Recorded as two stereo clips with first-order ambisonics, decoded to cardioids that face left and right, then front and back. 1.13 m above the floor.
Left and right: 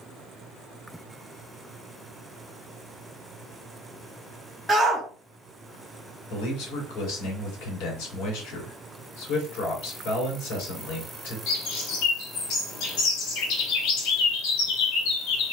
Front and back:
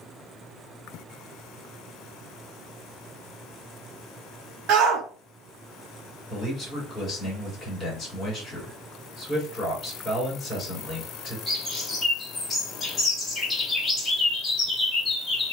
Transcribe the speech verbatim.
The leaves were glistening with condensed moisture. Swift drops fell incessantly to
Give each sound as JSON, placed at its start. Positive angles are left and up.
{"t": 4.7, "sound": "a shout", "azimuth_deg": 180, "distance_m": 1.1}
{"t": 6.3, "sound": "a man speaking", "azimuth_deg": 80, "distance_m": 3.0}
{"t": 11.5, "sound": "a bird", "azimuth_deg": 80, "distance_m": 1.4}